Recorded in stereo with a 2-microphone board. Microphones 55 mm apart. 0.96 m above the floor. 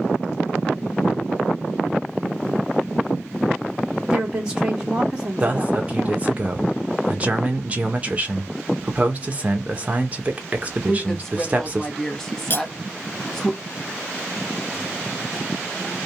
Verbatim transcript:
There have been strange moccasins. Thus, a few days ago, a German geometrician proposed to send a scientific expedition to the steppes of... My dears, he said.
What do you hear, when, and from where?
4.1 s a woman speaking: 20° right (ahead or behind), 2 m
5.4 s a man speaking: 30° right (ahead or behind), 1.1 m
10.9 s a woman speaking: 10° left (ahead or behind), 1.3 m
12.5 s cutlery clinking: 40° left (ahead or behind), 0.8 m